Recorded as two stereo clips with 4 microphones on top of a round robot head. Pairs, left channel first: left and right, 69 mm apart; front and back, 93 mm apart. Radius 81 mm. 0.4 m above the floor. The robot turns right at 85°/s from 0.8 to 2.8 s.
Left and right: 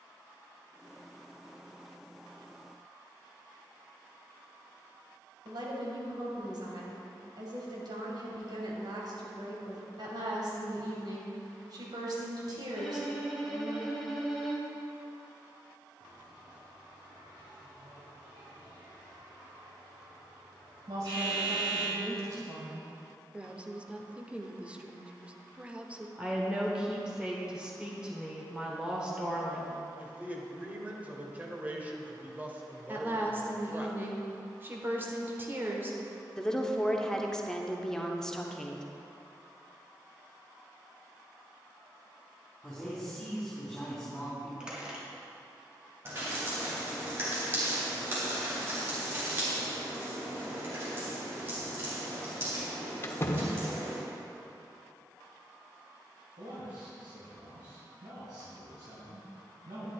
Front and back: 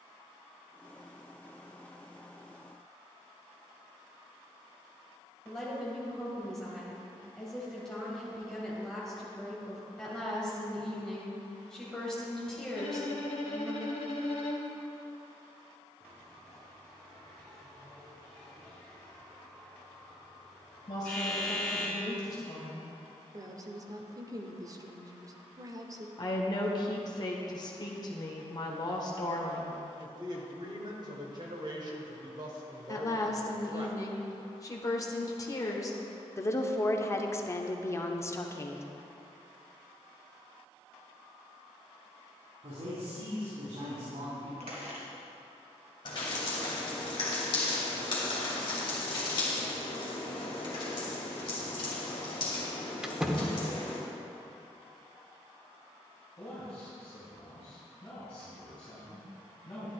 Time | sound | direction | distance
5.5 | a woman speaking | 85° right | 2.5 m
10.0 | a woman speaking | 85° right | 3 m
12.7 | a violin | straight ahead | 2 m
16.0 | a bell | 75° right | 3 m
20.9 | a woman speaking | 50° right | 2.5 m
23.3 | a woman speaking | 155° right | 1.0 m
26.2 | a woman speaking | 15° right | 1.9 m
30.0 | a man speaking | 155° right | 2 m
32.9 | a woman speaking | 40° right | 1.5 m
36.4 | a woman speaking | 20° left | 1.1 m
42.6 | a man speaking | 175° left | 3.5 m
44.6 | a squeak | 165° right | 3 m
46.0 | dripping | 35° right | 2.5 m
53.0 | a door slam | 100° left | 1.1 m
56.4 | a man speaking | 80° right | 4 m